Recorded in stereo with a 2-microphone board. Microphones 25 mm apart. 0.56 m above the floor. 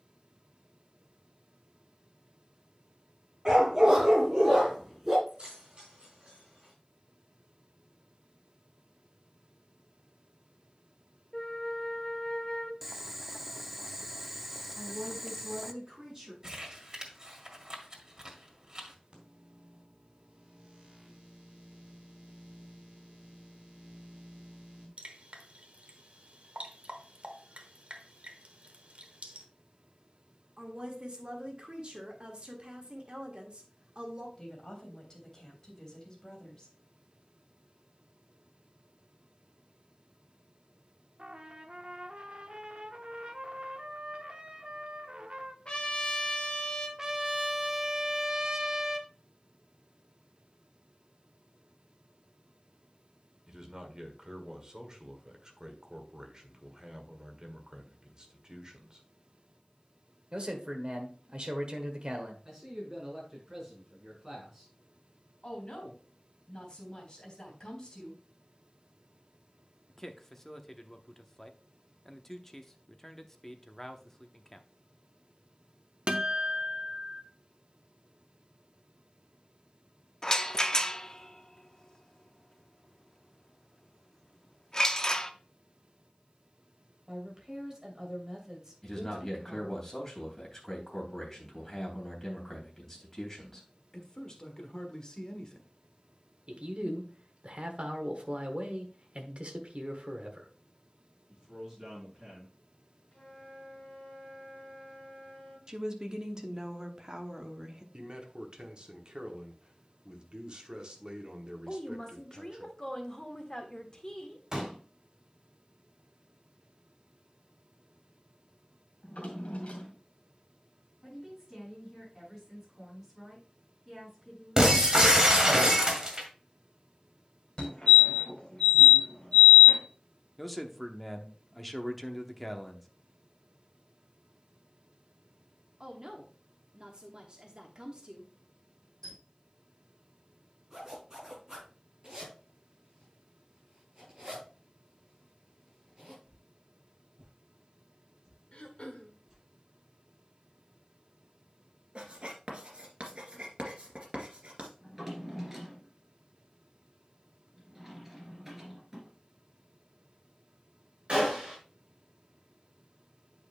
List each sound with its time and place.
3.5 s a dog barking: 25° right (ahead or behind), 2 m; by 5.2 s 15° right (ahead or behind), 3 m
5.3 s keys jangling: 45° right (ahead or behind), 5 m
11.3 s a flute: 20° left (ahead or behind), 0.6 m
12.8 s boiling: 10° right (ahead or behind), 0.6 m
14.7 s a woman speaking: 30° right (ahead or behind), 5.5 m
16.4 s crumpling: 30° right (ahead or behind), 1.7 m
19.1 s a microwave: 45° right (ahead or behind), 3.5 m
25.0 s dripping: 65° right (ahead or behind), 1.0 m
30.6 s a woman speaking: 50° right (ahead or behind), 1.8 m
34.4 s a woman speaking: 30° left (ahead or behind), 3.5 m
41.2 s a trumpet: 45° right (ahead or behind), 0.8 m
45.6 s a trumpet: 50° left (ahead or behind), 2 m
47.0 s a trumpet: 20° right (ahead or behind), 0.8 m
53.5 s a man speaking: 30° right (ahead or behind), 1.6 m
60.3 s a man speaking: 45° right (ahead or behind), 1.5 m
62.5 s a man speaking: 15° right (ahead or behind), 5 m
65.4 s a woman speaking: 35° left (ahead or behind), 3 m
69.9 s a man speaking: 20° left (ahead or behind), 0.7 m
76.1 s a guitar: 45° right (ahead or behind), 0.7 m
80.2 s a rattle: 30° left (ahead or behind), 0.5 m
87.1 s a woman speaking: 25° right (ahead or behind), 2.5 m
88.8 s a man speaking: 15° left (ahead or behind), 3 m
93.9 s a man speaking: 35° left (ahead or behind), 1.4 m
96.5 s a man speaking: 60° right (ahead or behind), 1.2 m
101.3 s a man speaking: 30° right (ahead or behind), 4.5 m
103.1 s a flute: 45° left (ahead or behind), 3 m
105.7 s a woman speaking: 30° right (ahead or behind), 1.0 m
107.9 s a man speaking: 40° right (ahead or behind), 1.3 m
111.7 s a woman speaking: 30° left (ahead or behind), 1.6 m
114.5 s a pop: 30° right (ahead or behind), 3 m
119.0 s a drawer: 70° left (ahead or behind), 2 m
121.0 s a woman speaking: 5° right (ahead or behind), 5.5 m
124.6 s breaking glass: 30° right (ahead or behind), 1.7 m
127.6 s a fire alarm: 45° left (ahead or behind), 3 m
130.4 s a man speaking: 5° left (ahead or behind), 0.8 m
135.8 s a woman speaking: 40° right (ahead or behind), 1.1 m
139.0 s a squeak: 20° left (ahead or behind), 3 m
140.7 s a zipper: 20° right (ahead or behind), 5.5 m
142.0 s a zipper: 45° right (ahead or behind), 5.5 m
146.2 s a whoosh: 15° right (ahead or behind), 5.5 m
148.5 s throat clearing: 50° left (ahead or behind), 1.2 m
151.9 s writing: 55° right (ahead or behind), 1.9 m
154.8 s a drawer: 10° right (ahead or behind), 2.5 m
161.1 s a gunshot: 45° right (ahead or behind), 4.5 m